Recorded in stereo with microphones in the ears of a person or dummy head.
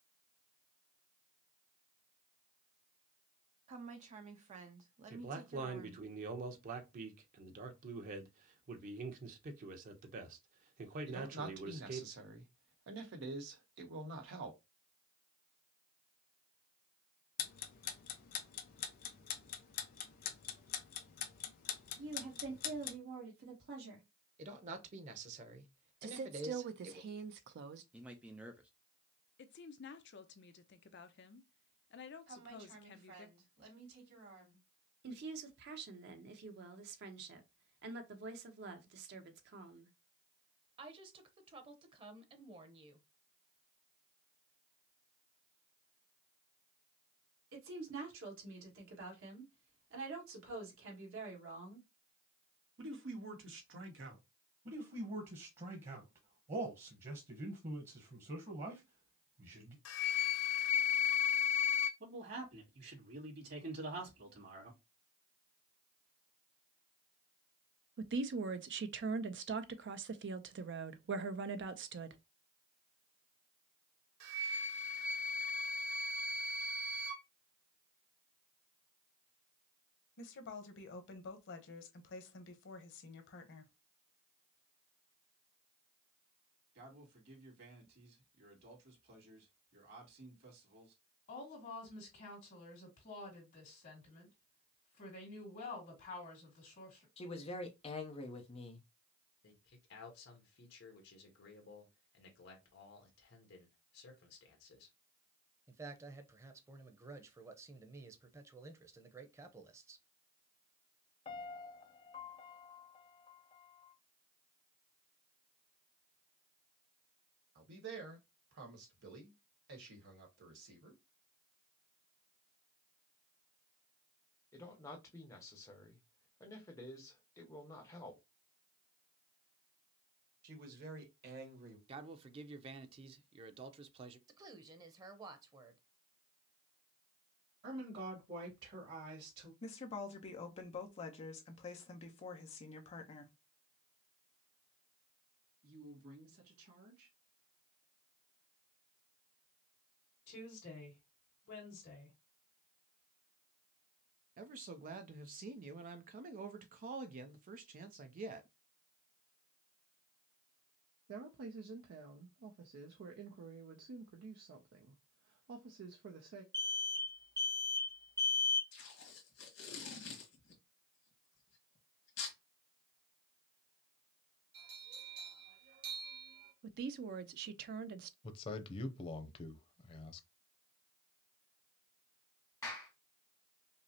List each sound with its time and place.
3.7 s a woman speaking: 45° right (ahead or behind), 0.6 m
5.1 s a man speaking: 50° right (ahead or behind), 0.9 m
11.1 s a man speaking: 75° right (ahead or behind), 1.0 m
17.4 s ticking: 50° left (ahead or behind), 0.6 m
22.0 s a woman speaking: 80° right, 1.1 m
24.4 s a man speaking: 40° right (ahead or behind), 0.8 m
26.0 s a woman speaking: 60° right (ahead or behind), 0.5 m
27.9 s a man speaking: 10° right (ahead or behind), 0.6 m
29.4 s a woman speaking: 55° left (ahead or behind), 0.5 m
32.3 s a woman speaking: 65° right (ahead or behind), 2.5 m
35.0 s a woman speaking: 60° right (ahead or behind), 0.9 m
40.8 s a woman speaking: 30° right (ahead or behind), 0.8 m
47.5 s a woman speaking: 80° right, 1.7 m
52.8 s a man speaking: 65° right (ahead or behind), 1.1 m
54.6 s a man speaking: 40° right (ahead or behind), 1.0 m
59.9 s a flute: 85° left, 0.5 m
62.0 s a man speaking: 60° right (ahead or behind), 2.5 m
68.0 s a woman speaking: 60° right (ahead or behind), 0.6 m
74.2 s a flute: 60° right (ahead or behind), 1.1 m
80.2 s a woman speaking: 75° left (ahead or behind), 1.0 m
86.8 s a man speaking: 60° right (ahead or behind), 2.5 m
91.3 s a woman speaking: 45° left (ahead or behind), 2.5 m
97.2 s a man speaking: 30° left (ahead or behind), 0.7 m
99.4 s a man speaking: 65° left (ahead or behind), 1.3 m
105.7 s a man speaking: 15° right (ahead or behind), 0.7 m
111.2 s a piano: 35° left (ahead or behind), 0.6 m
117.5 s a man speaking: 70° right (ahead or behind), 1.2 m
124.5 s a man speaking: 15° left (ahead or behind), 1.0 m
130.4 s a man speaking: 60° right (ahead or behind), 1.3 m
131.9 s a man speaking: 35° right (ahead or behind), 0.6 m
134.3 s a woman speaking: 20° right (ahead or behind), 0.7 m
137.6 s a woman speaking: 65° right (ahead or behind), 2 m
139.6 s a woman speaking: 35° left (ahead or behind), 0.8 m
145.6 s a woman speaking: 50° right (ahead or behind), 2 m
150.3 s a woman speaking: 50° left (ahead or behind), 2.0 m
154.4 s a man speaking: 45° right (ahead or behind), 0.5 m
161.1 s a woman speaking: 60° right (ahead or behind), 0.5 m
166.5 s an alarm: 25° right (ahead or behind), 0.7 m
168.7 s tape being pulled: 80° left, 1.5 m
174.5 s a bell: 65° right (ahead or behind), 1.5 m
176.6 s a woman speaking: 55° right (ahead or behind), 0.5 m
178.2 s a man speaking: 35° left (ahead or behind), 0.6 m
182.6 s a clap: 15° left (ahead or behind), 1.3 m